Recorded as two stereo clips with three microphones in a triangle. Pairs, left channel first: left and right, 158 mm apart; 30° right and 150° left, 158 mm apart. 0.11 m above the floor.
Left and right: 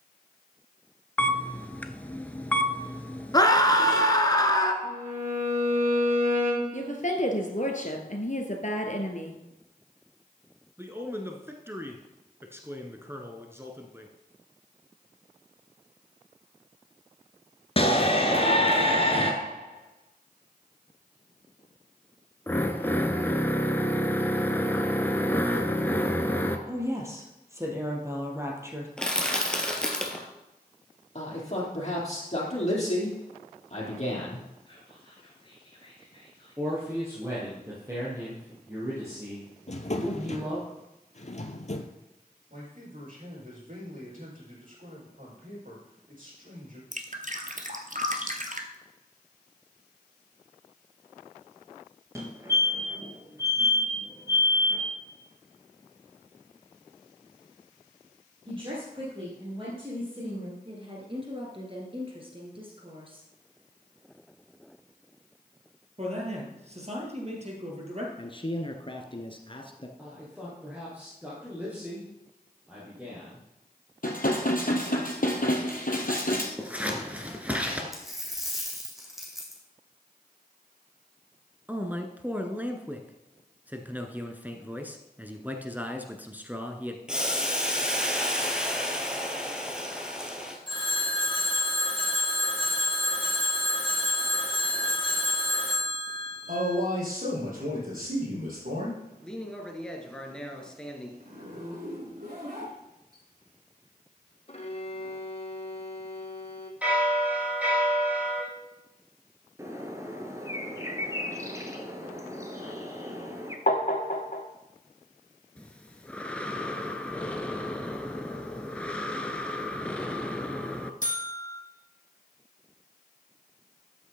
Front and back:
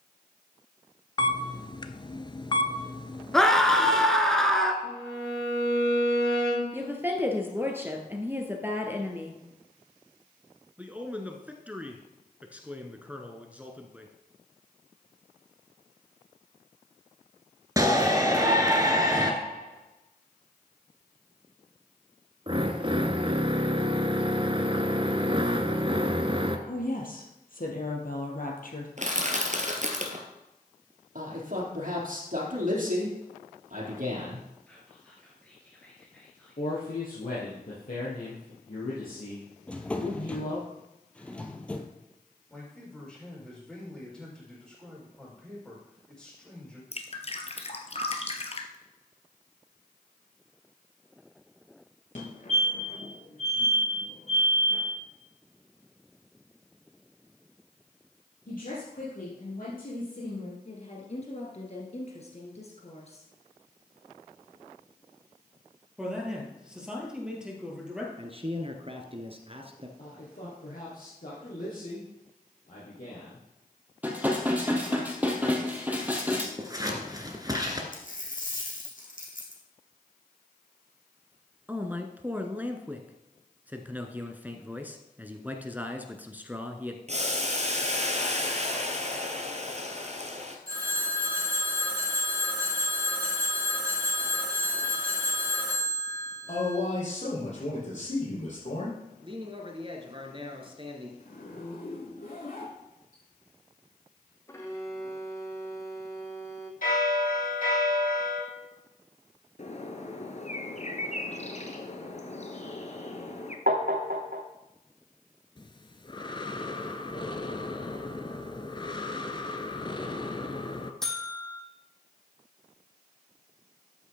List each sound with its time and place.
1.2 s a camera shutter: 15° left, 0.7 m
3.3 s a scream: 55° left, 1.2 m
4.8 s a violin: 115° right, 5.5 m
6.7 s a woman speaking: 75° left, 2.0 m
10.8 s a man speaking: 140° right, 1.2 m
17.8 s a shout: 95° left, 1.3 m
22.5 s a drill: 155° left, 0.9 m
26.7 s a woman speaking: 20° right, 3 m
29.0 s crushing: 175° left, 1.7 m
31.1 s a man speaking: 135° left, 3.5 m
34.7 s whispering: 50° left, 1.6 m
36.6 s a man speaking: 20° right, 3.5 m
39.7 s a drawer: 50° left, 1.0 m
42.5 s a man speaking: 120° right, 6 m
46.9 s dripping: 70° right, 1.3 m
52.1 s a fire alarm: 25° right, 3 m
58.5 s a woman speaking: 35° right, 3.5 m
60.6 s a woman speaking: 50° right, 2 m
66.0 s a man speaking: 125° right, 2.5 m
68.2 s a man speaking: 125° left, 1.4 m
70.0 s a man speaking: 10° right, 4 m
74.0 s dishes clattering: 70° left, 2 m
76.6 s scissors: 165° right, 1.7 m
77.9 s a dropped coin: straight ahead, 3 m
81.7 s a man speaking: 150° right, 1.2 m
87.1 s boiling: 175° right, 1.6 m
90.7 s a phone ringing: 145° left, 2.5 m
96.5 s a man speaking: 70° right, 5 m
99.2 s a man speaking: 170° left, 1.9 m
101.2 s a zipper: 60° right, 5.5 m
104.5 s a violin: 40° left, 1.1 m
106.8 s a bell: 10° right, 5 m
109.6 s a bird: 25° right, 1.5 m
113.7 s tapping: 130° left, 2 m
115.6 s breathing: 10° left, 0.8 m
121.0 s a buzzer: 55° left, 2 m